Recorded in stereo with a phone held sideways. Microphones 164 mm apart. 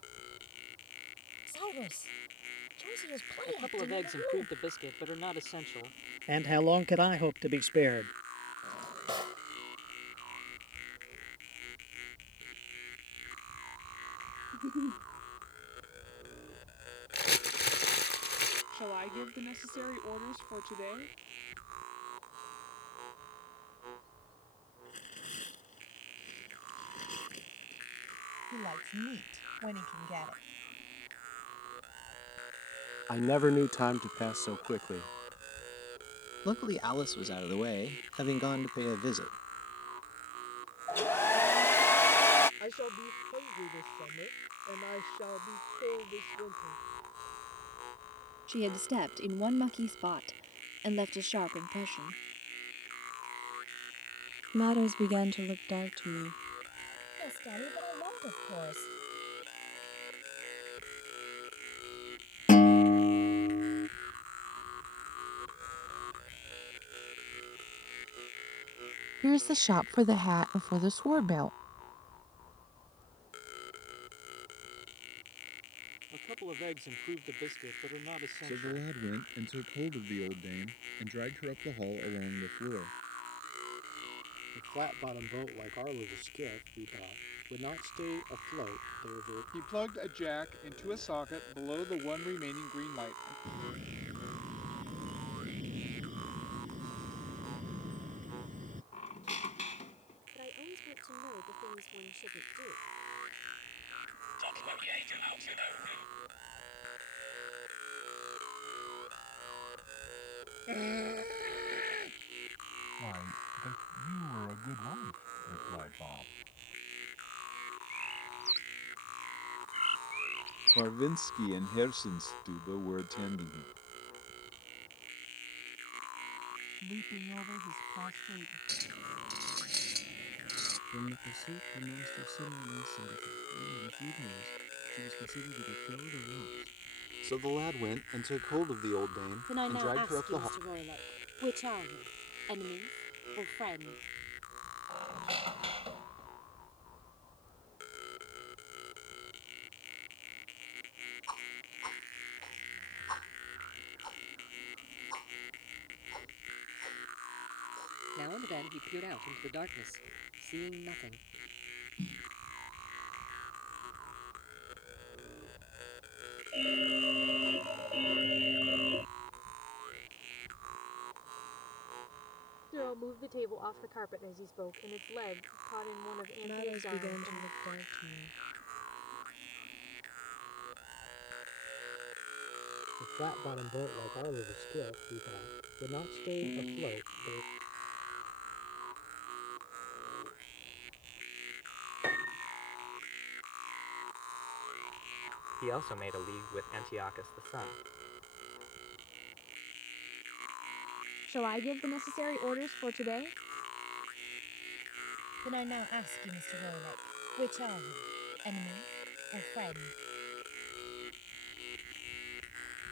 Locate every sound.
1.5 s a woman speaking: 30° left (ahead or behind)
3.5 s a man speaking: 40° left (ahead or behind)
6.3 s a man speaking: 55° right (ahead or behind)
8.6 s a drawer: 30° right (ahead or behind)
14.5 s a giggle: 60° right (ahead or behind)
17.1 s crumpling: 80° left
18.7 s a woman speaking: 55° right (ahead or behind)
24.9 s tearing paper: 50° left (ahead or behind)
28.5 s a woman speaking: 50° right (ahead or behind)
33.1 s a man speaking: 15° left (ahead or behind)
36.5 s a man speaking: 25° left (ahead or behind)
40.9 s a hair dryer: 15° left (ahead or behind)
42.6 s a woman speaking: 75° left (ahead or behind)
48.5 s a woman speaking: 50° right (ahead or behind)
54.5 s a woman speaking: 35° right (ahead or behind)
57.2 s a woman speaking: 40° left (ahead or behind)
62.5 s a guitar: 50° left (ahead or behind)
69.2 s a woman speaking: 25° right (ahead or behind)
76.1 s a man speaking: 50° right (ahead or behind)
78.4 s a man speaking: 85° right
84.5 s a man speaking: 50° right (ahead or behind)
89.5 s a woman speaking: 5° left (ahead or behind)
93.5 s a bird: 50° right (ahead or behind)
98.9 s a squeak: 45° left (ahead or behind)
100.3 s a woman speaking: 75° right (ahead or behind)
104.4 s whispering: 60° right (ahead or behind)
110.7 s a scream: 60° right (ahead or behind)
113.0 s a man speaking: 10° left (ahead or behind)
117.9 s a bird: 45° right (ahead or behind)
120.8 s a man speaking: 25° left (ahead or behind)
126.8 s a woman speaking: 20° right (ahead or behind)
128.7 s a clink: 75° right (ahead or behind)
130.9 s a man speaking: 20° left (ahead or behind)
137.2 s a man speaking: 30° right (ahead or behind)
139.5 s a woman speaking: 40° right (ahead or behind)
144.9 s a squeak: 35° right (ahead or behind)
151.3 s a whoosh: 25° left (ahead or behind)
158.2 s a man speaking: 75° right (ahead or behind)
162.0 s a snare drum: 10° left (ahead or behind)
166.5 s an alarm: 45° right (ahead or behind)
172.7 s a woman speaking: 25° left (ahead or behind)
176.4 s a woman speaking: 75° left (ahead or behind)
183.0 s a man speaking: 40° left (ahead or behind)
186.4 s a piano: 25° right (ahead or behind)
192.0 s a piano: 10° right (ahead or behind)
195.6 s a man speaking: 10° left (ahead or behind)
201.3 s a woman speaking: 15° left (ahead or behind)
205.4 s a woman speaking: 50° right (ahead or behind)